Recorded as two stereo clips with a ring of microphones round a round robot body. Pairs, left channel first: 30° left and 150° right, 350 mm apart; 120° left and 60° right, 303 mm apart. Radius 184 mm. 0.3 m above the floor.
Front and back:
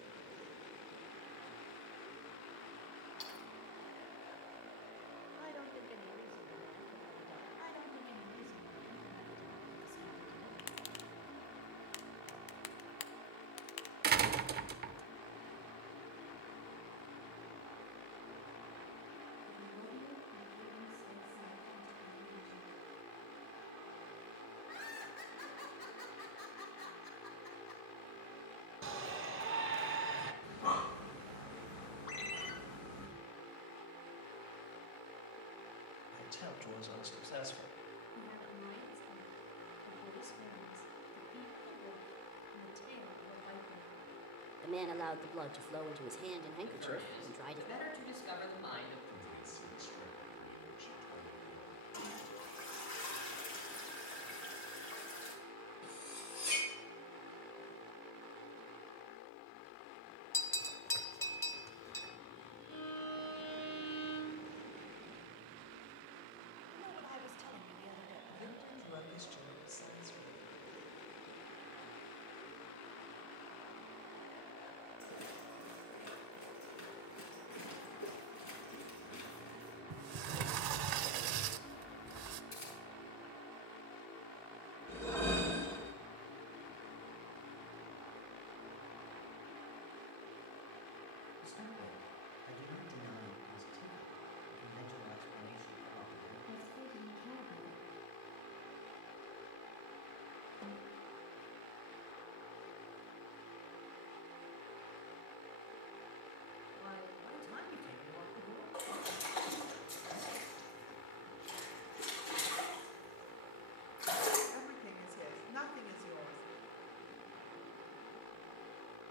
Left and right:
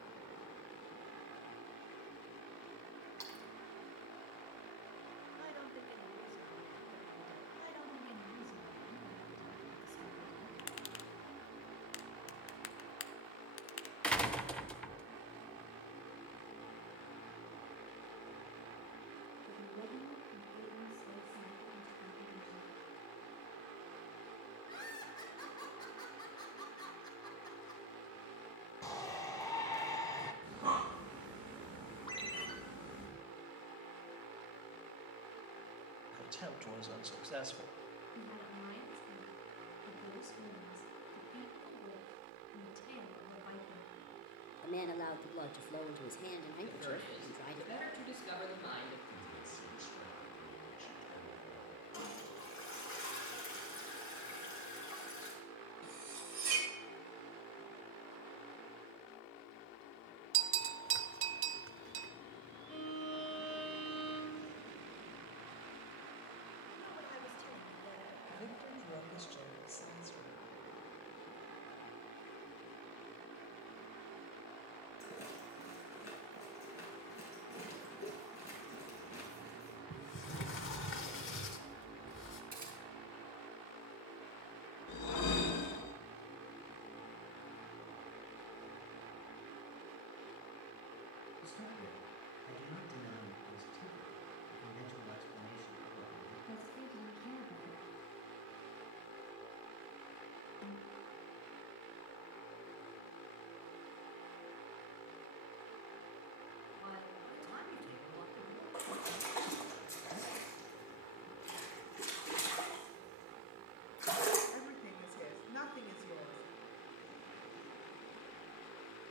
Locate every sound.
3.2 s a splash: 40° left, 2.5 m
5.4 s a woman speaking: 55° right, 1.1 m
7.6 s a woman speaking: 55° left, 3.5 m
10.6 s tapping: 70° left, 0.5 m
14.0 s a door slam: 160° right, 0.6 m
19.5 s a woman speaking: 35° left, 3 m
24.7 s laughter: 45° left, 3 m
28.8 s a shout: 170° right, 1.2 m
30.4 s breathing: 15° left, 5 m
32.1 s a ringtone: 45° left, 1.7 m
36.1 s a man speaking: 25° left, 2 m
38.1 s a woman speaking: 90° left, 2.5 m
44.6 s a woman speaking: 125° left, 0.9 m
46.6 s a man speaking: 55° left, 5.5 m
49.1 s a man speaking: 55° left, 5 m
51.9 s a toilet flushing: 75° left, 3 m
55.8 s cutlery clinking: 20° right, 6 m
60.3 s a bell: 50° right, 1.1 m
62.7 s a violin: 30° left, 6 m
66.7 s a woman speaking: 150° left, 1.5 m
68.3 s a woman speaking: 55° left, 2.5 m
75.0 s a rattle: 75° left, 4.5 m
79.9 s a sliding door: straight behind, 0.6 m
82.5 s a camera shutter: straight ahead, 4.5 m
84.9 s a whoosh: 115° left, 1.2 m
91.4 s a man speaking: 65° left, 6 m
96.5 s a woman speaking: 60° left, 3 m
100.6 s a snare drum: 135° left, 1.5 m
106.8 s a man speaking: 20° right, 5 m
108.7 s a splash: 40° left, 4 m
114.5 s a woman speaking: 75° left, 2.5 m